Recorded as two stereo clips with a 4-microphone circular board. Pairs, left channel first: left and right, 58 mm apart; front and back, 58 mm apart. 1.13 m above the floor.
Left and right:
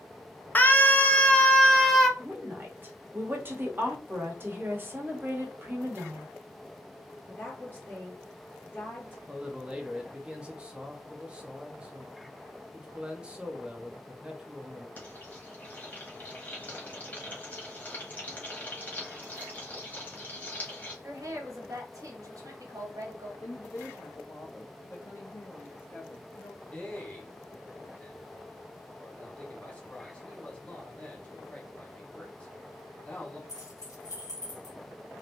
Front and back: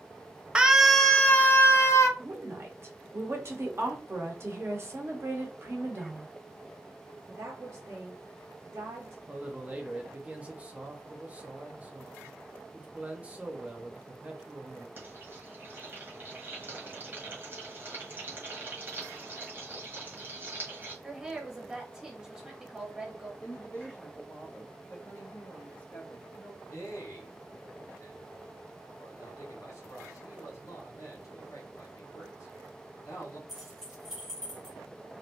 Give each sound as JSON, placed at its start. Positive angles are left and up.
{"t": 0.6, "sound": "a scream", "azimuth_deg": 115, "distance_m": 0.6}
{"t": 2.2, "sound": "a woman speaking", "azimuth_deg": -140, "distance_m": 1.0}
{"t": 7.3, "sound": "a woman speaking", "azimuth_deg": 145, "distance_m": 1.3}
{"t": 9.3, "sound": "a man speaking", "azimuth_deg": -145, "distance_m": 0.7}
{"t": 15.0, "sound": "frying", "azimuth_deg": 140, "distance_m": 1.2}
{"t": 21.0, "sound": "a woman speaking", "azimuth_deg": -100, "distance_m": 1.2}
{"t": 23.4, "sound": "a woman speaking", "azimuth_deg": 60, "distance_m": 0.9}
{"t": 26.6, "sound": "a man speaking", "azimuth_deg": 25, "distance_m": 1.5}
{"t": 33.5, "sound": "keys jangling", "azimuth_deg": 95, "distance_m": 1.6}